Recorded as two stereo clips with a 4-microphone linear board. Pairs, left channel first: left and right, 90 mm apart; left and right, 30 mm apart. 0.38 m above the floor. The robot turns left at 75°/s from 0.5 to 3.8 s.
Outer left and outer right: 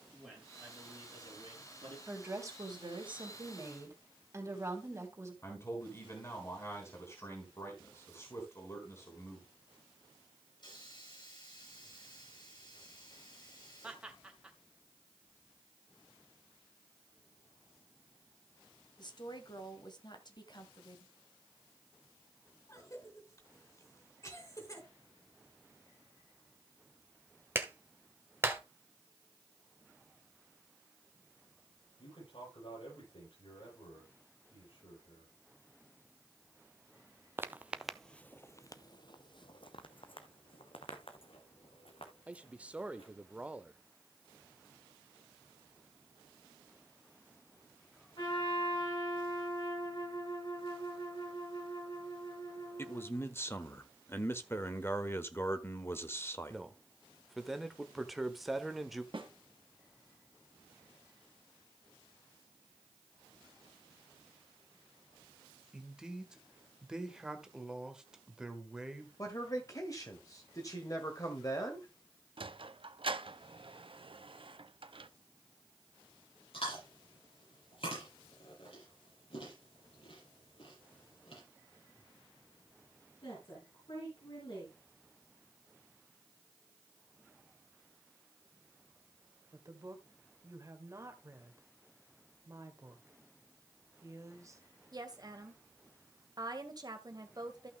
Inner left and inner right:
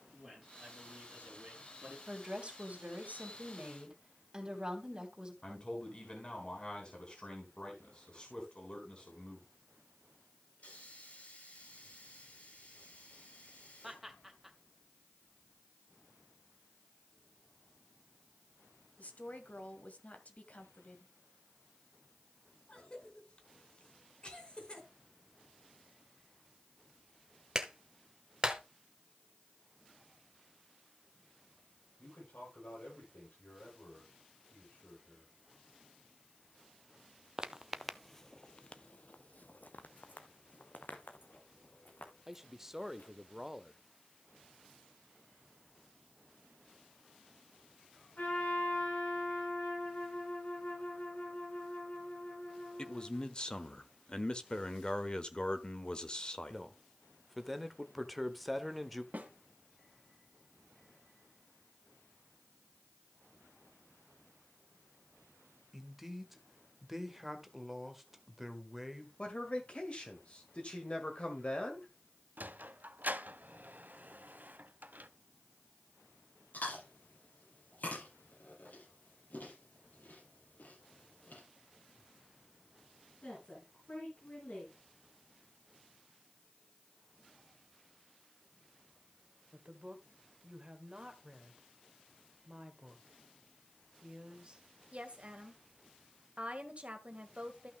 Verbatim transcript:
went, I believe, as a wig. But it her dress was very simply made, and around the neck was... I'm told that even now my eyes have a strange brightness, a swift alertness of movement. The story girl was not to be comforted. You can talk about everything to your emperor, he assured her. I should be sorry for the brawler. It was midsummer, and Miss Berengaria's garden was a sight. No, for then it would perturb Saturn and Jupiter. Indeed, they had lost their way. But her vacations, did she never come then? That's a great relief. But the book you have not read, my book, is... Yes, Adam. I and the chaplain have both been...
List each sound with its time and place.
0.1 s a man speaking: 10° right, 5.5 m; by 2.0 s 120° right, 5.5 m
2.1 s a woman speaking: 15° right, 3 m; by 5.3 s 145° right, 3 m
5.4 s a man speaking: 35° left (ahead or behind), 3.5 m
10.6 s a hiss: 60° left (ahead or behind), 5 m
13.8 s laughter: 10° right (ahead or behind), 1.8 m
19.0 s a woman speaking: 50° left (ahead or behind), 1.8 m
22.7 s a cough: 35° left (ahead or behind), 3.5 m
27.6 s a clap: 25° right (ahead or behind), 1.5 m
32.0 s a man speaking: 75° left (ahead or behind), 10 m
37.4 s footsteps: 25° right (ahead or behind), 0.7 m; by 43.1 s 85° left, 3 m
42.3 s a man speaking: 15° right (ahead or behind), 0.8 m
48.2 s a trumpet: 60° left (ahead or behind), 4.5 m
52.8 s a man speaking: 25° left (ahead or behind), 1.1 m
56.5 s a man speaking: centre (ahead or behind), 1.0 m
59.1 s a snare drum: 70° right (ahead or behind), 1.7 m
65.7 s a man speaking: 10° right (ahead or behind), 1.7 m
69.2 s a man speaking: 40° left (ahead or behind), 1.6 m
72.4 s a sliding door: 75° right (ahead or behind), 0.5 m
76.5 s chewing: 85° left, 6.5 m
83.2 s a woman speaking: 60° left (ahead or behind), 4 m
89.5 s a woman speaking: 35° right (ahead or behind), 1.6 m
94.9 s a woman speaking: 45° right (ahead or behind), 1.8 m